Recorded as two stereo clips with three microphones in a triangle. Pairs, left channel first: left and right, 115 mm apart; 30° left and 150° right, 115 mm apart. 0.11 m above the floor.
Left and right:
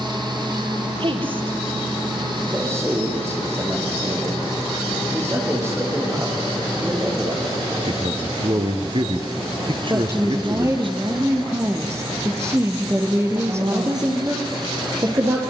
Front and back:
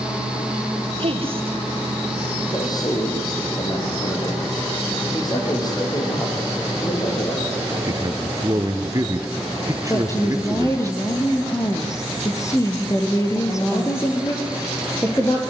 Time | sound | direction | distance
1.0 | a woman speaking | 125° right | 3.5 m
2.5 | a man speaking | 25° right | 5 m
7.8 | a man speaking | 100° right | 1.8 m
9.9 | a woman speaking | 30° right | 2.5 m
13.3 | a woman speaking | 40° right | 3.5 m